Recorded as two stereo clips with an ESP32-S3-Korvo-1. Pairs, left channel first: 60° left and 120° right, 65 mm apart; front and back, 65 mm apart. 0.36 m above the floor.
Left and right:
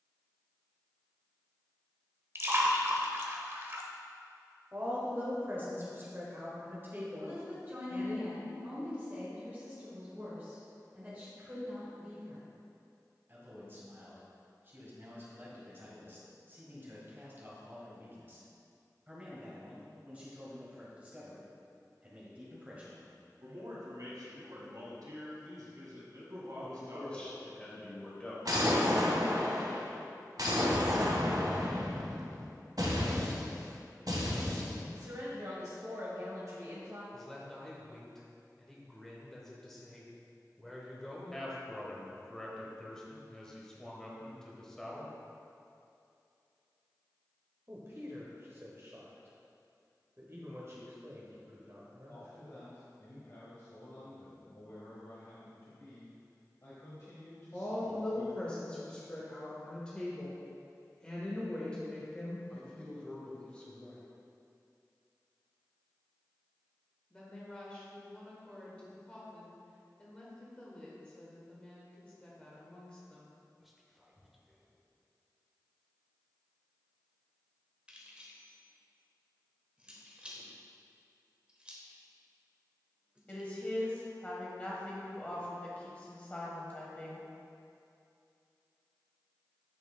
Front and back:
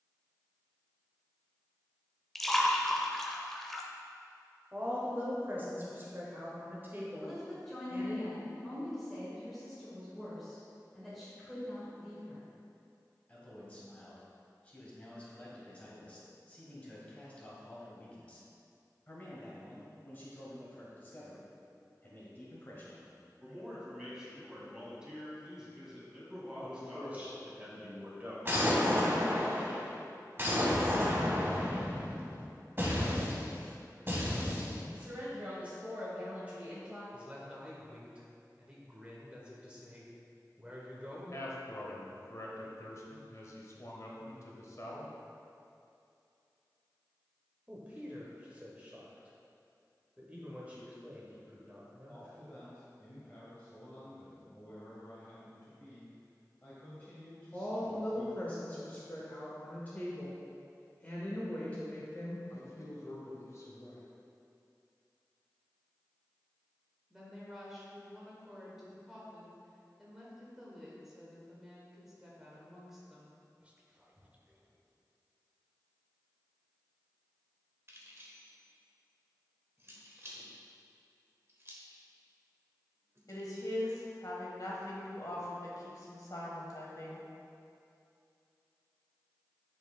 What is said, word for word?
All the little presents were spread out on a table, Elizabeth joined them and in again, only to say that her sister was worse and that she could not leave her. Ethelwyn smiled. She was now as collected as Ilis, seeming to have cast off all her weakness. Her man Daniel, when she told him of her discovery, had made a deep impression on him. For more information or to volunteer, please visit LibriVox. Of course, it had to be worked up. Sir Edgar, on the score of gallantry, implied his left eye winked, and he grinned as if to say, "Where you going?" Half-brother, corrected Thurston as he swung up into the saddle. "Oh, Peter," she said, shocked. But even what she explained he could not remember. After that, in Paris or London or wherever I happened to be, I continued to All the little presents were spread out on a table, and in a way to make them... I feel her beliefs are right. Then they rushed with one accord to the coffin and lifted the lid so that the man could step out amongst them. Must be frightened again. It is his having nothing to offer that keeps him silent, I think.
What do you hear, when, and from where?
2.4 s a splash: 85° right, 0.7 m
4.7 s a woman speaking: 150° right, 1.4 m
7.2 s a woman speaking: 90° right, 1.6 m
13.3 s a man speaking: 70° right, 1.9 m
19.1 s a man speaking: 55° right, 1.4 m
23.4 s a man speaking: 105° right, 2 m
26.6 s a man speaking: 125° left, 1.7 m
28.4 s an explosion: 125° right, 0.9 m
34.9 s a woman speaking: 120° right, 1.4 m
37.1 s a man speaking: 135° left, 0.9 m
41.3 s a man speaking: 20° right, 1.2 m
47.7 s a man speaking: 125° right, 1.1 m
52.1 s a man speaking: 55° left, 1.6 m
57.5 s a woman speaking: 10° left, 1.1 m
62.5 s a man speaking: 10° right, 1.5 m
67.1 s a woman speaking: 105° left, 1.3 m
73.6 s whispering: 155° left, 0.9 m
77.9 s keys jangling: 175° left, 1.0 m
83.3 s a woman speaking: 5° right, 1.6 m